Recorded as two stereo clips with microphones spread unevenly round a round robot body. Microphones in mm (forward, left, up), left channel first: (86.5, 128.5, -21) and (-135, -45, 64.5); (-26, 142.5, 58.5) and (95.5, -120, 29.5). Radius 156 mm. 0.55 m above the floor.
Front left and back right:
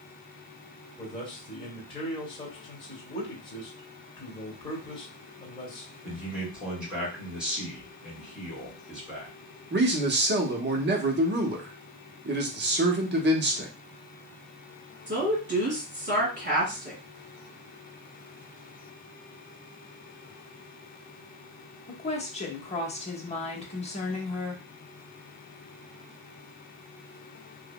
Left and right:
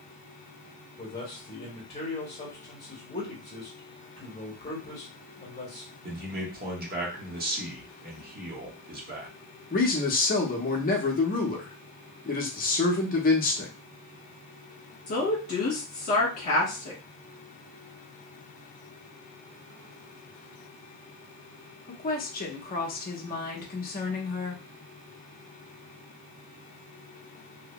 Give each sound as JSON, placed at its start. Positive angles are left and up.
{"t": 1.0, "sound": "a man speaking", "azimuth_deg": 60, "distance_m": 1.3}
{"t": 6.0, "sound": "a man speaking", "azimuth_deg": -35, "distance_m": 1.1}
{"t": 9.7, "sound": "a man speaking", "azimuth_deg": 165, "distance_m": 0.7}
{"t": 15.1, "sound": "a woman speaking", "azimuth_deg": 165, "distance_m": 1.5}
{"t": 21.9, "sound": "a woman speaking", "azimuth_deg": 65, "distance_m": 0.8}